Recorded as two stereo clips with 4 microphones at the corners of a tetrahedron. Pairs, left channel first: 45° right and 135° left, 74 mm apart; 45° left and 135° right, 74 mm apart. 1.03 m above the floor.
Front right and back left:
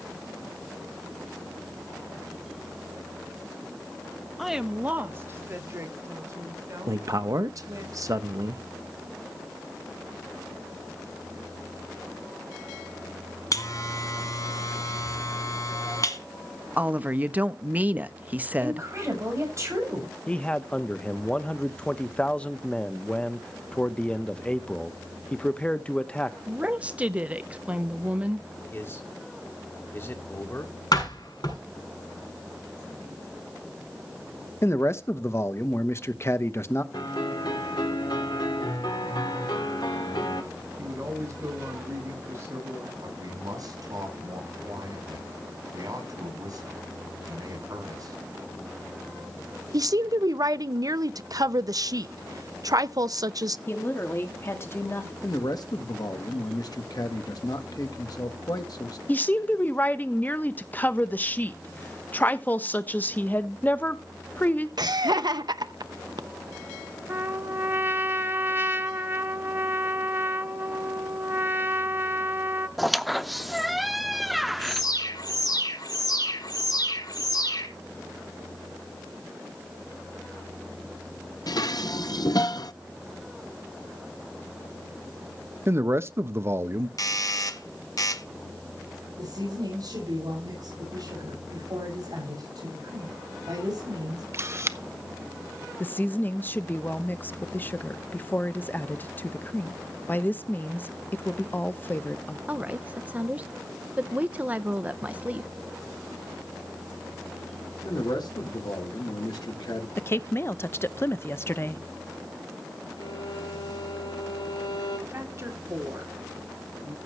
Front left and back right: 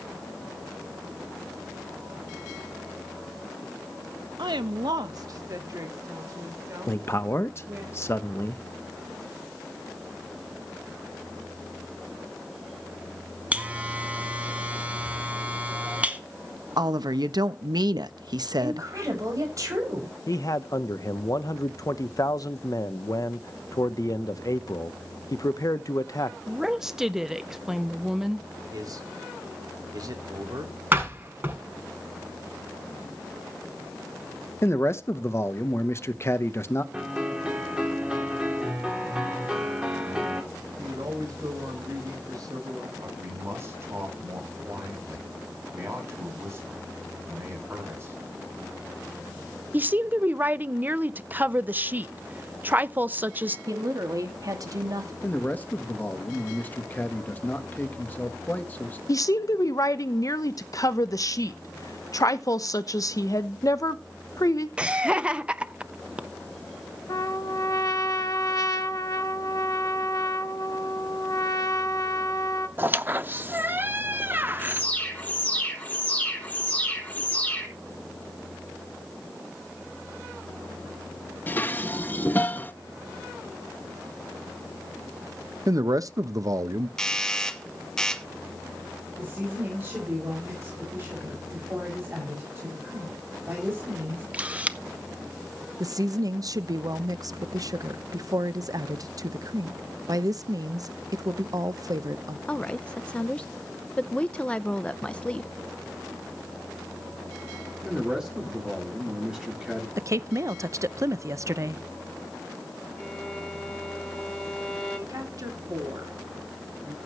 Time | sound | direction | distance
4.4 | a woman speaking | 135° right | 0.8 m
6.9 | a man speaking | 100° left | 0.7 m
13.5 | a buzzer | 70° right | 1.5 m
16.8 | a woman speaking | 160° right | 0.8 m
18.6 | a woman speaking | 175° right | 6.5 m
20.3 | a man speaking | 25° left | 0.9 m
26.5 | a woman speaking | 150° left | 0.8 m
28.7 | a man speaking | 105° right | 2.5 m
30.9 | a door slam | 70° right | 7 m
34.6 | a man speaking | straight ahead | 0.9 m
36.9 | a piano | 60° right | 3 m
40.8 | a man speaking | 170° right | 9.5 m
43.0 | a man speaking | 170° left | 7 m
49.7 | a woman speaking | 160° left | 0.6 m
53.7 | a woman speaking | 100° right | 2 m
55.2 | a man speaking | 20° right | 1.3 m
59.1 | a woman speaking | 15° left | 0.9 m
64.8 | laughter | 150° left | 0.6 m
67.1 | a trumpet | 75° left | 1.1 m
72.8 | a squeak | 135° right | 0.6 m
74.6 | an alarm | 25° right | 4.5 m
81.5 | dishes clattering | 20° right | 0.6 m
85.7 | a man speaking | 175° right | 0.8 m
87.0 | a doorbell | 35° right | 1.0 m
89.2 | a woman speaking | 165° left | 6.5 m
94.3 | a camera shutter | 160° left | 0.7 m
95.8 | a woman speaking | 105° right | 0.7 m
102.5 | a woman speaking | 100° left | 0.5 m
107.8 | a man speaking | 55° right | 3.5 m
110.0 | a woman speaking | 95° right | 0.6 m
113.0 | a violin | 40° right | 4 m
115.1 | a woman speaking | 175° right | 3 m